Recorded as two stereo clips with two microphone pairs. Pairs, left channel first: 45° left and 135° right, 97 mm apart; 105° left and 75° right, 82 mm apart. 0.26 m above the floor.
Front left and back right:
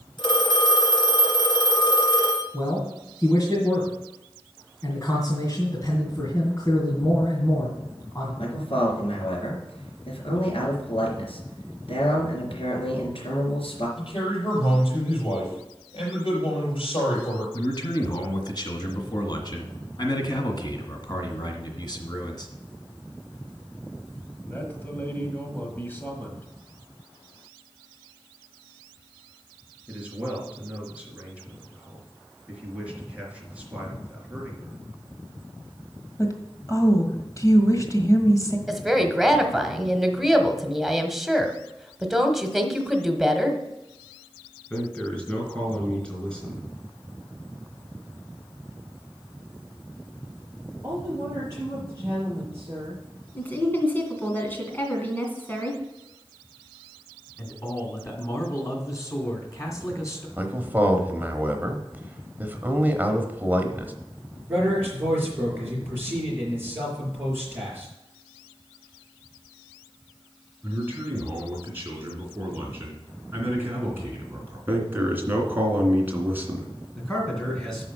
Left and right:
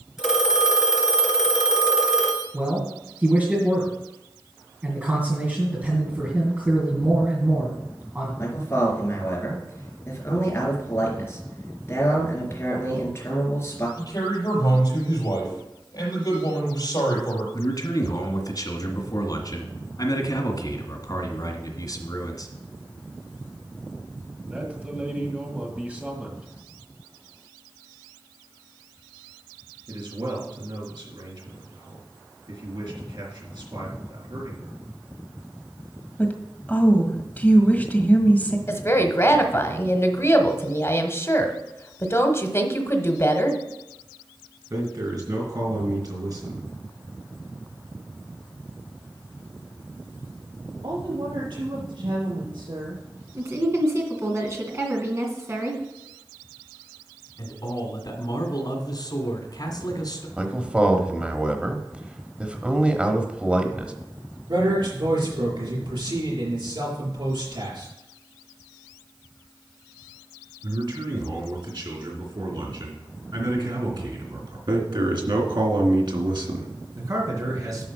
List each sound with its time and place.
0.2 s a phone ringing: 10° left, 2.5 m
2.5 s a man speaking: 5° right, 2.5 m
8.4 s a man speaking: 50° left, 4 m
14.0 s a man speaking: 65° left, 5.5 m
17.5 s a man speaking: 75° left, 1.9 m
24.4 s a man speaking: 10° right, 1.8 m
29.9 s a man speaking: 60° right, 3.5 m
36.2 s a woman speaking: 50° left, 1.6 m
38.7 s a woman speaking: 140° left, 1.2 m
44.7 s a man speaking: 35° right, 4.5 m
50.8 s a woman speaking: 75° right, 5.5 m
53.4 s a woman speaking: 25° right, 2.5 m
57.4 s a man speaking: 90° left, 2.5 m
60.4 s a man speaking: 120° right, 1.1 m
64.5 s a man speaking: 65° right, 5.5 m
70.6 s a man speaking: 70° right, 3.5 m
74.7 s a man speaking: 65° right, 2.5 m
77.0 s a man speaking: 40° right, 3 m